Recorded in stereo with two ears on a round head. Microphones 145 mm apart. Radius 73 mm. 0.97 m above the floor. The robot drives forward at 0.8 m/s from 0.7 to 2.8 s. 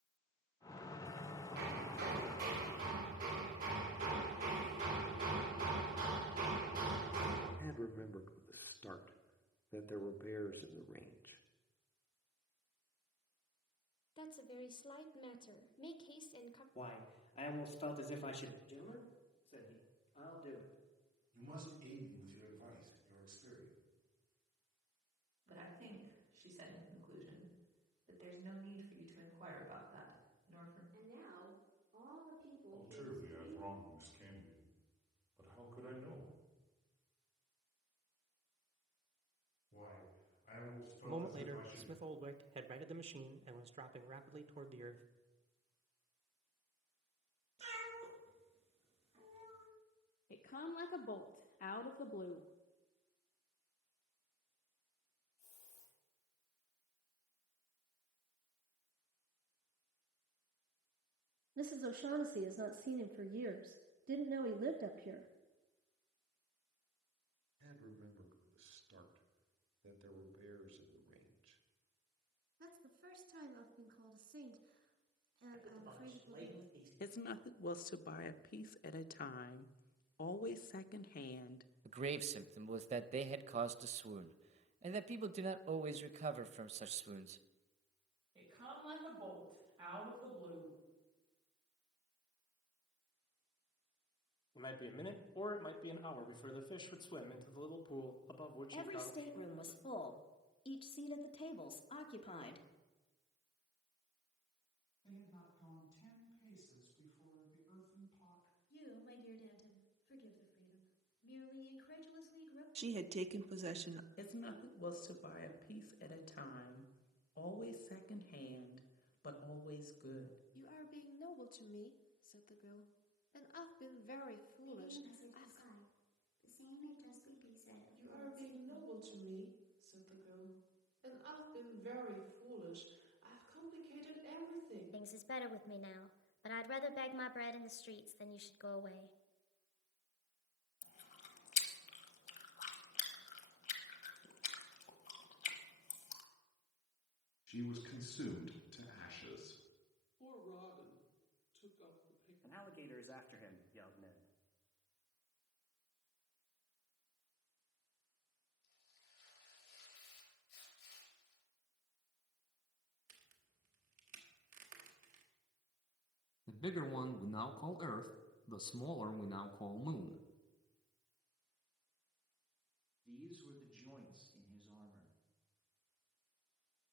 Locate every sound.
1.6 s hammering: 65° right (ahead or behind), 2.5 m; by 7.5 s 50° right (ahead or behind), 3 m
7.6 s a man speaking: 10° left (ahead or behind), 0.9 m
14.2 s a woman speaking: 30° left (ahead or behind), 0.8 m
16.8 s a man speaking: 35° left (ahead or behind), 1.7 m
18.7 s a man speaking: 35° left (ahead or behind), 2.5 m
21.3 s a man speaking: 50° right (ahead or behind), 6.5 m
25.5 s a woman speaking: 45° right (ahead or behind), 4.5 m
30.9 s a woman speaking: 60° right (ahead or behind), 3 m
32.7 s a man speaking: 15° right (ahead or behind), 4 m
39.7 s a man speaking: 45° left (ahead or behind), 7 m
41.0 s a man speaking: 35° right (ahead or behind), 0.8 m
47.6 s a cat meowing: 35° right (ahead or behind), 2.5 m
50.3 s a woman speaking: 50° left (ahead or behind), 0.6 m
55.4 s a hiss: 40° left (ahead or behind), 7 m
61.6 s a woman speaking: 55° right (ahead or behind), 0.7 m
67.6 s a man speaking: 80° right, 1.8 m
72.6 s a woman speaking: 65° right (ahead or behind), 1.7 m
75.5 s a man speaking: 55° right (ahead or behind), 3.5 m
77.0 s a woman speaking: 55° left (ahead or behind), 0.6 m
81.8 s a man speaking: 40° right (ahead or behind), 0.5 m
88.3 s a woman speaking: 25° right (ahead or behind), 5.5 m
94.5 s a man speaking: 25° left (ahead or behind), 1.2 m
98.7 s a woman speaking: 35° left (ahead or behind), 1.2 m
105.0 s a woman speaking: 20° left (ahead or behind), 6.5 m
108.7 s a woman speaking: 65° left (ahead or behind), 2 m
112.8 s a woman speaking: 35° right (ahead or behind), 0.8 m
114.2 s a woman speaking: 55° left (ahead or behind), 1.3 m
120.5 s a woman speaking: 50° left (ahead or behind), 0.9 m
124.6 s a woman speaking: 80° left, 3.5 m
128.0 s a woman speaking: 65° right (ahead or behind), 4 m
134.9 s a woman speaking: 65° left (ahead or behind), 0.7 m
140.8 s chewing: 45° left (ahead or behind), 1.2 m
147.5 s a man speaking: 75° left (ahead or behind), 1.5 m
150.2 s a woman speaking: 40° left (ahead or behind), 2.5 m
152.4 s a man speaking: 15° left (ahead or behind), 1.4 m
158.6 s tearing paper: 60° left (ahead or behind), 6 m
163.1 s a crack: 45° right (ahead or behind), 1.5 m
166.5 s a man speaking: 25° left (ahead or behind), 0.8 m
173.1 s a man speaking: 5° right (ahead or behind), 1.6 m